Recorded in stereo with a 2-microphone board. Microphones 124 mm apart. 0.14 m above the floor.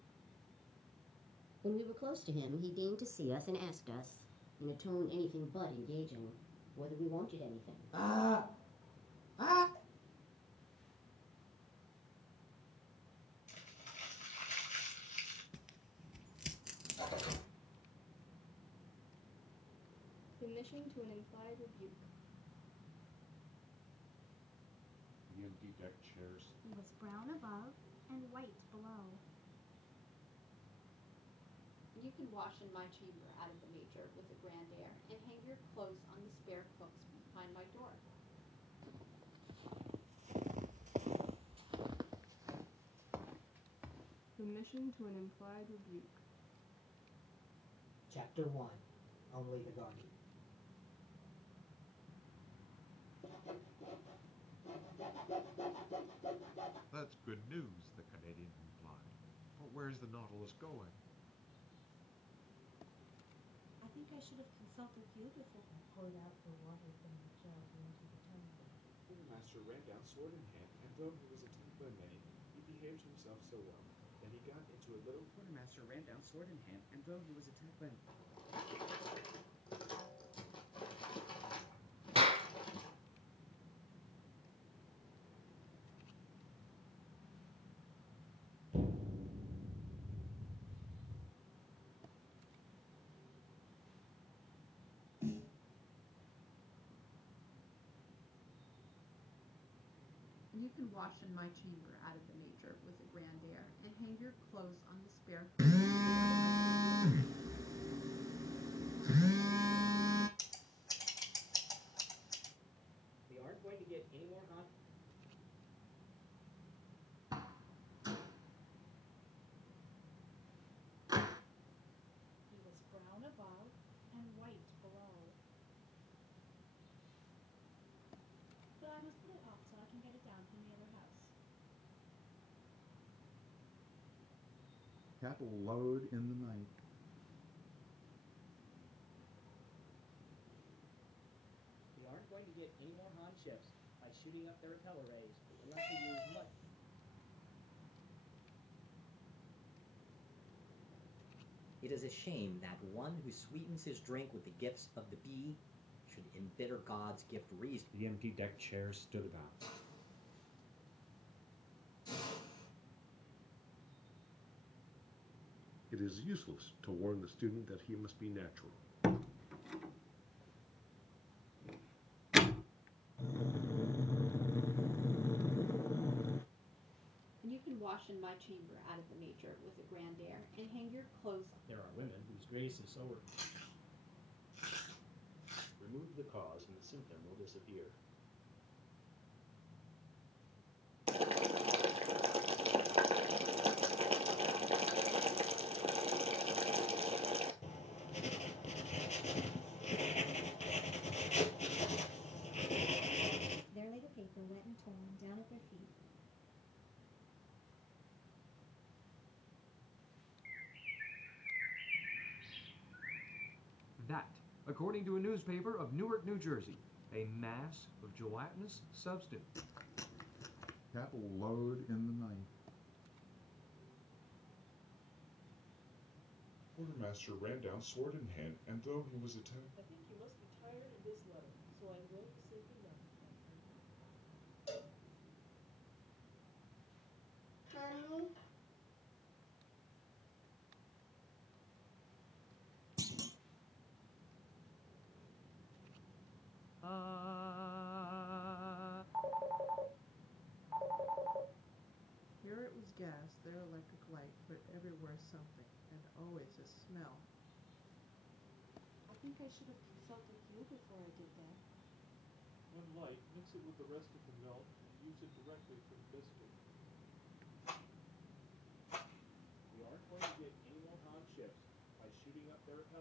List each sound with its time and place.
1.6 s a woman speaking: 50° right (ahead or behind), 2.0 m; by 8.0 s 70° left (ahead or behind), 3 m
7.9 s a scream: 40° left (ahead or behind), 5 m
9.7 s dripping: 65° left (ahead or behind), 4.5 m
13.5 s crumpling: 80° left, 5 m
15.5 s tearing paper: 5° right (ahead or behind), 1.3 m
17.0 s tearing paper: 35° left (ahead or behind), 2.5 m
20.4 s a woman speaking: 55° left (ahead or behind), 2.5 m
25.3 s a man speaking: 65° right (ahead or behind), 3.5 m
26.6 s a woman speaking: 15° right (ahead or behind), 1.1 m
31.9 s a woman speaking: 45° left (ahead or behind), 5 m
38.8 s footsteps: 30° right (ahead or behind), 1.1 m; by 44.2 s 10° right (ahead or behind), 1.9 m
44.4 s a woman speaking: 20° left (ahead or behind), 1.1 m
48.1 s a man speaking: 60° left (ahead or behind), 3.5 m
53.2 s sawing: 65° left (ahead or behind), 3 m
56.9 s a man speaking: 10° left (ahead or behind), 1.0 m
63.8 s a woman speaking: 45° right (ahead or behind), 2 m
65.7 s a woman speaking: 40° left (ahead or behind), 4.5 m
69.1 s a man speaking: 65° right (ahead or behind), 3.5 m
75.4 s a man speaking: 15° left (ahead or behind), 1.9 m
78.1 s a drawer: 40° left (ahead or behind), 2.5 m
82.2 s a clap: 50° right (ahead or behind), 1.6 m
88.7 s an explosion: 80° right, 0.9 m
95.2 s a snare drum: 20° right (ahead or behind), 2.5 m
100.5 s a woman speaking: 30° left (ahead or behind), 2 m
105.6 s a phone buzzing: 25° right (ahead or behind), 1.3 m
110.4 s scissors: 30° left (ahead or behind), 2 m
113.3 s a man speaking: 10° right (ahead or behind), 2.5 m
117.3 s a door slam: 30° right (ahead or behind), 1.3 m
122.5 s a woman speaking: 70° right (ahead or behind), 3.5 m
128.8 s a woman speaking: 55° right (ahead or behind), 2.5 m
135.2 s a man speaking: 30° right (ahead or behind), 1.3 m
142.0 s a man speaking: 35° left (ahead or behind), 2 m
145.5 s a cat meowing: 60° left (ahead or behind), 1.7 m
151.8 s a man speaking: 20° left (ahead or behind), 2 m
157.9 s a man speaking: 60° right (ahead or behind), 2 m
159.6 s a hiss: 35° left (ahead or behind), 3 m
165.9 s a man speaking: 10° right (ahead or behind), 1.4 m
169.0 s a door slam: centre (ahead or behind), 1.4 m
173.2 s breathing: 20° left (ahead or behind), 0.6 m
177.4 s a woman speaking: 55° right (ahead or behind), 3 m
181.7 s a man speaking: 45° right (ahead or behind), 2 m
183.3 s chewing: 65° left (ahead or behind), 4 m
185.8 s a man speaking: 65° right (ahead or behind), 3 m
191.1 s boiling: 55° right (ahead or behind), 1.1 m
197.6 s writing: 65° left (ahead or behind), 1.6 m
203.7 s a woman speaking: 60° left (ahead or behind), 2.5 m
210.4 s a bird: centre (ahead or behind), 0.5 m
214.0 s a man speaking: 10° left (ahead or behind), 1.3 m
219.6 s chewing: 25° left (ahead or behind), 0.8 m
220.9 s a man speaking: 30° left (ahead or behind), 1.4 m
226.8 s a man speaking: 65° left (ahead or behind), 3.5 m
229.8 s a woman speaking: 60° right (ahead or behind), 3.5 m
234.7 s a cowbell: 50° left (ahead or behind), 5 m
237.7 s a child speaking: 75° left (ahead or behind), 5 m
243.0 s a clunk: 30° right (ahead or behind), 0.6 m
246.8 s singing: 20° left (ahead or behind), 0.5 m
249.1 s a phone ringing: 20° right (ahead or behind), 1.6 m
252.4 s a woman speaking: 30° left (ahead or behind), 1.4 m
259.1 s a woman speaking: 30° right (ahead or behind), 2.5 m
262.7 s a man speaking: 40° right (ahead or behind), 3.5 m
267.7 s a rattle: 65° left (ahead or behind), 4 m
269.7 s a man speaking: 70° left (ahead or behind), 4.5 m